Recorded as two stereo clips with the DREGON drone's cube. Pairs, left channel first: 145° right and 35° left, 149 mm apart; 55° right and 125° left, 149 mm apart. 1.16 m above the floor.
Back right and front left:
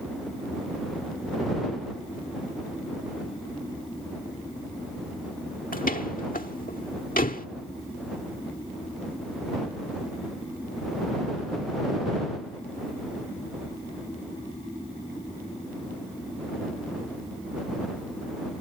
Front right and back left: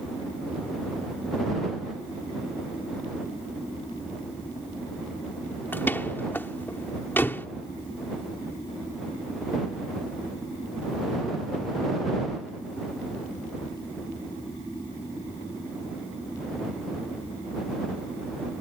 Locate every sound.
5.7 s a door slam: 130° right